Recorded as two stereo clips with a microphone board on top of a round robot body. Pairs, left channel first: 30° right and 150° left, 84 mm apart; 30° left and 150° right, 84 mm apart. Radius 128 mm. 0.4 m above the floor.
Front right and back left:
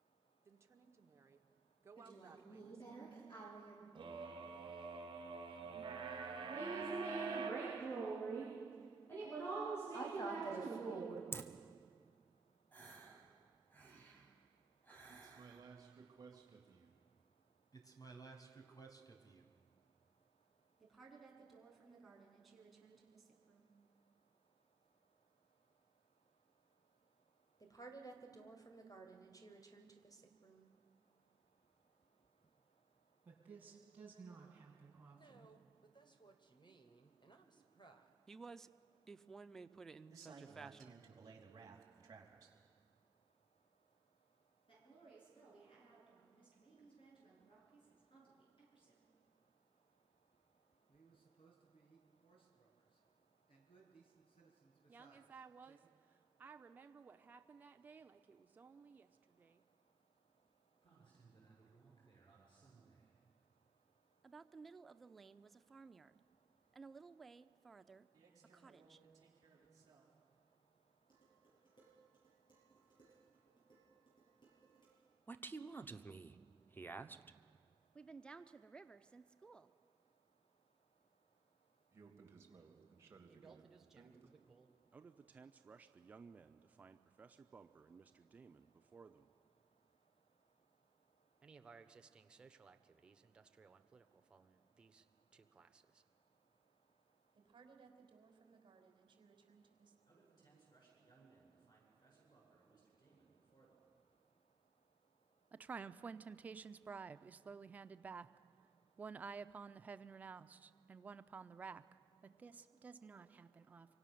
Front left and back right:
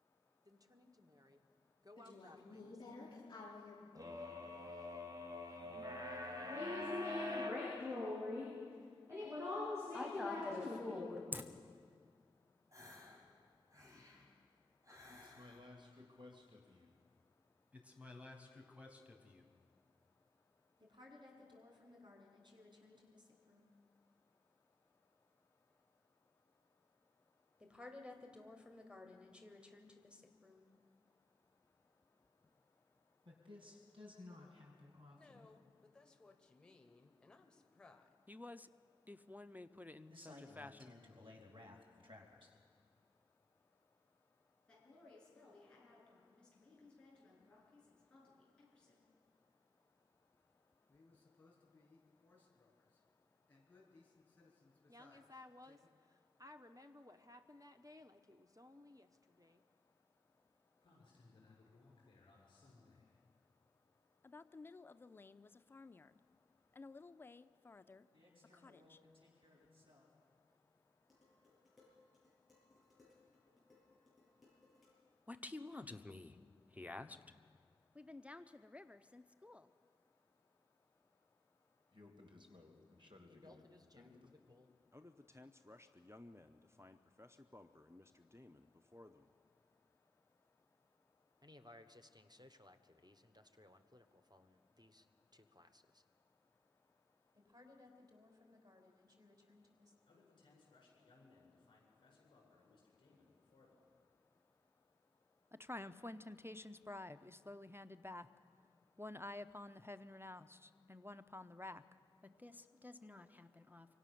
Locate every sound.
0.5 s a woman speaking: 165° right, 1.8 m
2.0 s a woman speaking: 10° right, 10 m
4.0 s a scream: 170° left, 3.5 m
6.5 s a woman speaking: 95° right, 7 m
9.9 s a woman speaking: 70° right, 4 m
11.3 s dripping: 85° right, 1.3 m
12.7 s a gasp: 100° right, 4 m
15.1 s a man speaking: 170° right, 2.5 m
17.7 s a man speaking: 75° right, 3 m
20.8 s a woman speaking: 120° right, 4.5 m
27.6 s a woman speaking: 75° right, 2.5 m
33.2 s a woman speaking: 140° right, 5 m
35.1 s a woman speaking: 50° right, 2 m
38.3 s a man speaking: 110° right, 0.8 m
40.1 s a man speaking: 160° right, 4.5 m
44.7 s a woman speaking: 50° right, 8 m
50.9 s a man speaking: 40° right, 5.5 m
54.9 s a woman speaking: 150° right, 1.0 m
60.8 s a man speaking: straight ahead, 6.5 m
64.2 s a woman speaking: 55° left, 0.9 m
68.1 s a man speaking: 160° right, 7 m
71.1 s dishes clattering: 60° right, 9 m
75.3 s a man speaking: 85° right, 1.1 m
78.0 s a woman speaking: 95° right, 0.8 m
81.9 s a man speaking: 155° right, 3.5 m
83.3 s a man speaking: 125° right, 2 m
84.9 s a man speaking: 155° right, 0.9 m
91.4 s a man speaking: 135° right, 1.4 m
97.3 s a woman speaking: 175° left, 3.5 m
100.1 s a man speaking: straight ahead, 8 m
105.5 s a woman speaking: 160° right, 0.9 m
112.2 s a woman speaking: 170° right, 1.2 m